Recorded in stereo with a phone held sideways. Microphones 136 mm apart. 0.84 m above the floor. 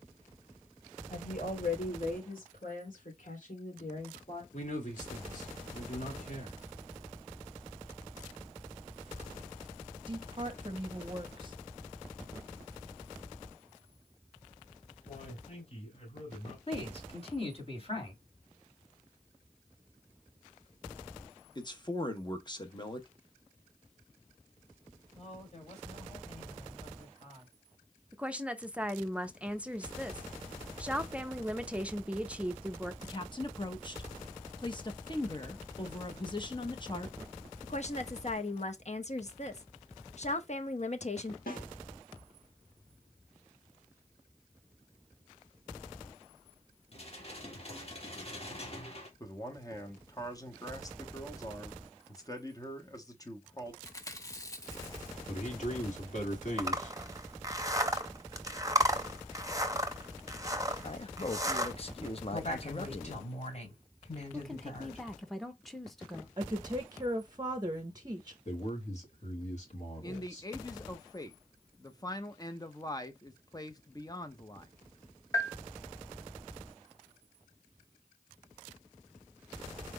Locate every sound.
1.1 s a woman speaking: 80° left, 3.5 m; by 4.4 s 45° left (ahead or behind), 2.5 m
4.5 s a man speaking: 65° left (ahead or behind), 2 m
10.1 s a woman speaking: 35° right (ahead or behind), 0.9 m
15.1 s a man speaking: 50° left (ahead or behind), 3.5 m
16.7 s a man speaking: 45° left (ahead or behind), 1.9 m
21.6 s a man speaking: 30° left (ahead or behind), 1.0 m
25.1 s a man speaking: 50° left (ahead or behind), 1.9 m
28.1 s a woman speaking: 10° right (ahead or behind), 0.6 m
33.0 s a woman speaking: 35° left (ahead or behind), 0.8 m
37.6 s a woman speaking: 50° left (ahead or behind), 0.6 m
41.5 s a snare drum: 75° left (ahead or behind), 1.5 m
46.9 s dishes clattering: 45° left (ahead or behind), 1.2 m
49.2 s a man speaking: 25° left (ahead or behind), 1.2 m
53.8 s chewing: 25° left (ahead or behind), 0.8 m
55.3 s a man speaking: 60° left (ahead or behind), 1.6 m
56.6 s a zipper: 25° right (ahead or behind), 0.6 m
60.8 s a man speaking: 45° left (ahead or behind), 0.6 m
62.3 s a woman speaking: 50° left (ahead or behind), 3.5 m
64.3 s a woman speaking: centre (ahead or behind), 0.7 m
66.4 s a woman speaking: 30° right (ahead or behind), 0.7 m
68.5 s a man speaking: 55° left (ahead or behind), 1.7 m
70.0 s a man speaking: 25° left (ahead or behind), 0.6 m
75.3 s a bell: 20° left (ahead or behind), 0.6 m